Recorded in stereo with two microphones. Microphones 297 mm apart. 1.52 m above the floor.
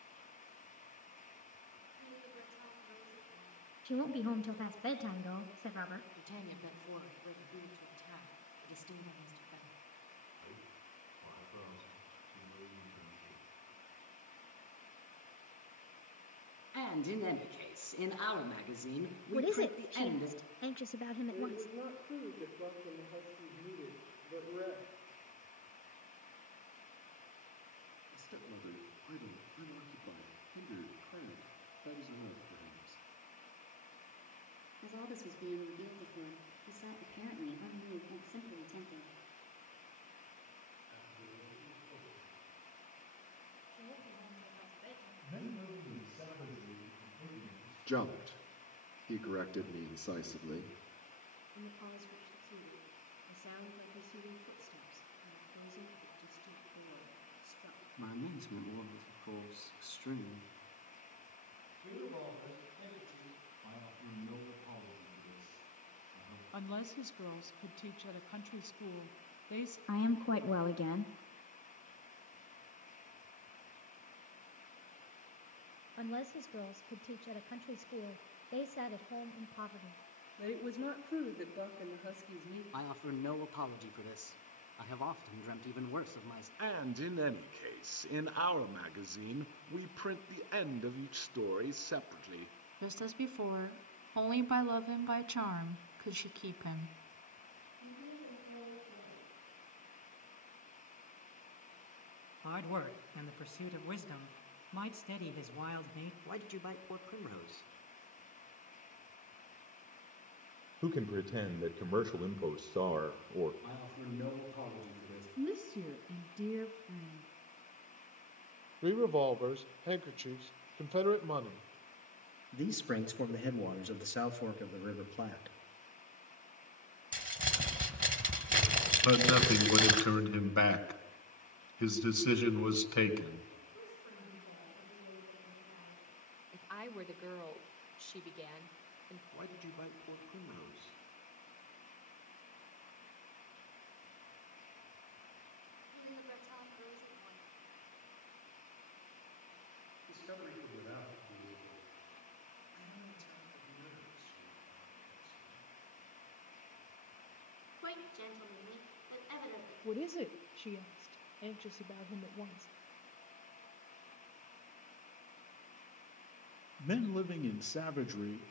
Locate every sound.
2.0 s a woman speaking: 65° left (ahead or behind), 7 m
3.9 s a woman speaking: 50° left (ahead or behind), 1.7 m
6.2 s a woman speaking: 75° left (ahead or behind), 3 m
10.3 s a man speaking: 80° left, 7.5 m
16.7 s a man speaking: 75° left (ahead or behind), 3 m
19.3 s a woman speaking: 45° left (ahead or behind), 0.6 m
21.3 s a woman speaking: 25° left (ahead or behind), 3.5 m
28.1 s a man speaking: 60° left (ahead or behind), 3 m
34.8 s a woman speaking: 40° left (ahead or behind), 4.5 m
40.9 s a man speaking: 40° left (ahead or behind), 9.5 m
43.7 s a woman speaking: 50° left (ahead or behind), 5 m
45.2 s a man speaking: 15° left (ahead or behind), 6 m
47.9 s a man speaking: 50° left (ahead or behind), 2.5 m
51.5 s a woman speaking: 60° left (ahead or behind), 3 m
58.0 s a man speaking: 65° left (ahead or behind), 1.9 m
61.8 s a man speaking: 90° left, 4.5 m
63.6 s a man speaking: 85° left, 3.5 m
66.5 s a woman speaking: 80° left, 0.9 m
69.9 s a woman speaking: 55° left (ahead or behind), 0.9 m
76.0 s a woman speaking: 45° left (ahead or behind), 0.8 m
80.4 s a woman speaking: 30° left (ahead or behind), 2.5 m
82.7 s a man speaking: 80° left, 0.9 m
86.6 s a man speaking: 55° right (ahead or behind), 0.6 m
92.8 s a woman speaking: 75° right (ahead or behind), 0.7 m
97.8 s a woman speaking: 80° left, 9 m
102.4 s a man speaking: 65° left (ahead or behind), 1.3 m
106.2 s a man speaking: 80° left, 1.1 m
110.8 s a man speaking: 15° right (ahead or behind), 0.9 m
113.6 s a man speaking: 45° left (ahead or behind), 5.5 m
115.4 s a woman speaking: 5° right (ahead or behind), 2.5 m
118.8 s a man speaking: 20° right (ahead or behind), 0.8 m
122.5 s a man speaking: 40° left (ahead or behind), 1.8 m
127.1 s crumpling: 25° right (ahead or behind), 1.4 m
129.0 s a man speaking: 80° left, 1.9 m
133.5 s a woman speaking: 80° left, 7 m
136.5 s a woman speaking: 5° left (ahead or behind), 1.5 m
139.3 s a man speaking: 75° left (ahead or behind), 2 m
145.9 s a woman speaking: 80° left, 4 m
150.1 s a man speaking: 55° left (ahead or behind), 4.5 m
152.7 s a man speaking: 55° left (ahead or behind), 6.5 m
157.8 s a woman speaking: 80° left, 4.5 m
159.8 s a woman speaking: 20° left (ahead or behind), 0.9 m
166.8 s a man speaking: 25° left (ahead or behind), 1.2 m